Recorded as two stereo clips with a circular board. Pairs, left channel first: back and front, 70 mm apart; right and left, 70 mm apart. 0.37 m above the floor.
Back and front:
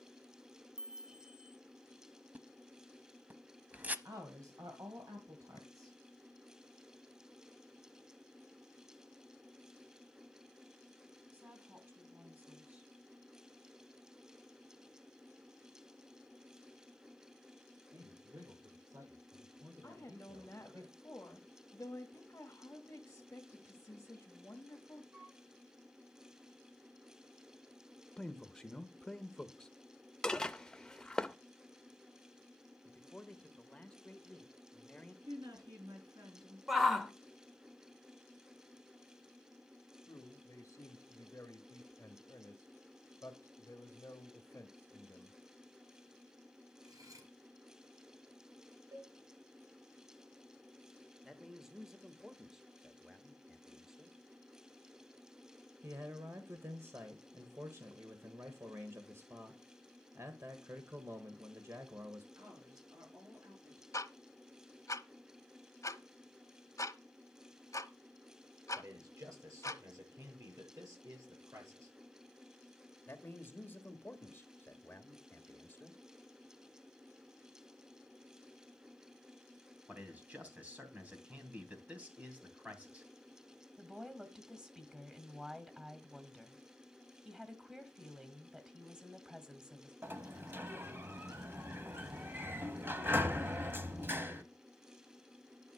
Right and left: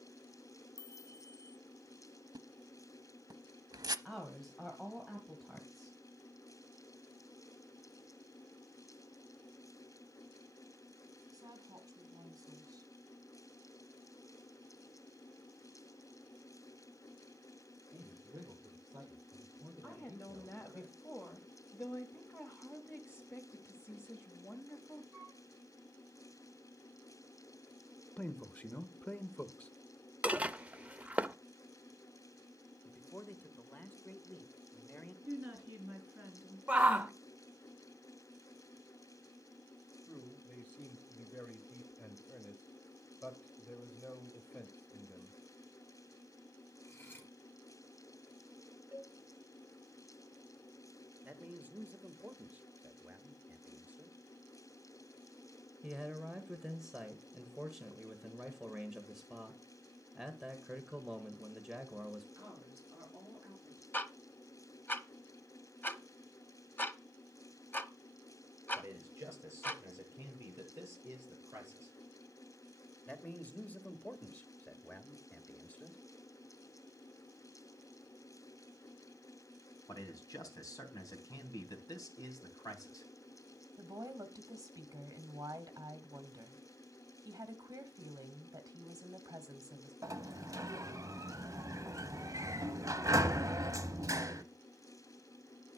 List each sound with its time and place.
0.8 s a chime: 75° left, 1.1 m
2.4 s a splash: 65° left, 0.7 m
4.0 s a woman speaking: straight ahead, 2 m
5.6 s tapping: 150° right, 2.5 m
11.3 s a woman speaking: 60° left, 2.5 m
17.9 s a man speaking: 35° left, 6.5 m
19.8 s a woman speaking: 130° right, 1.3 m
25.1 s a flute: 25° left, 5 m
28.2 s a man speaking: 120° right, 0.8 m
30.2 s dishes clattering: 115° left, 0.5 m
32.9 s a man speaking: 120° right, 1.1 m
35.2 s a woman speaking: 25° left, 4 m
36.7 s a shout: 80° left, 0.8 m
40.1 s a man speaking: 150° right, 1.2 m
46.8 s cutlery clinking: 30° right, 4 m
48.9 s a cowbell: 30° left, 1.5 m
51.2 s a man speaking: 75° left, 0.9 m
55.8 s a man speaking: 15° left, 1.3 m
62.4 s a woman speaking: 30° left, 4.5 m
63.9 s ticking: 150° right, 1.1 m
68.8 s a man speaking: 35° left, 7.5 m
73.1 s a man speaking: 145° right, 1.3 m
79.9 s a man speaking: 65° right, 3 m
83.8 s a woman speaking: 80° left, 1.7 m
90.0 s a sliding door: 55° left, 1.0 m